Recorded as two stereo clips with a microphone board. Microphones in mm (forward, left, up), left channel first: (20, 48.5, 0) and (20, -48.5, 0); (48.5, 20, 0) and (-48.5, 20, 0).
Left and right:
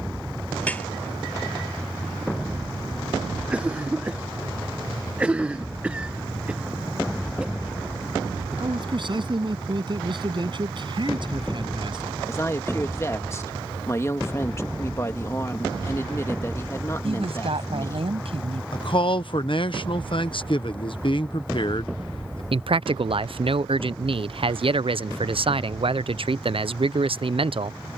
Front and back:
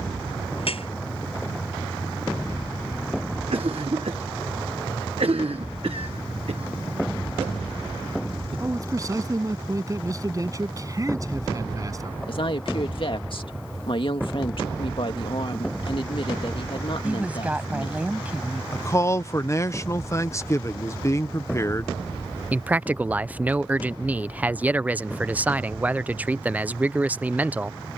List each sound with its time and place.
0.6 s dripping: 15° left
3.5 s a cough: 165° right
8.6 s a man speaking: 125° right
12.3 s a woman speaking: 30° left
17.0 s a woman speaking: 105° right
18.7 s a man speaking: 60° left
22.5 s a man speaking: 105° right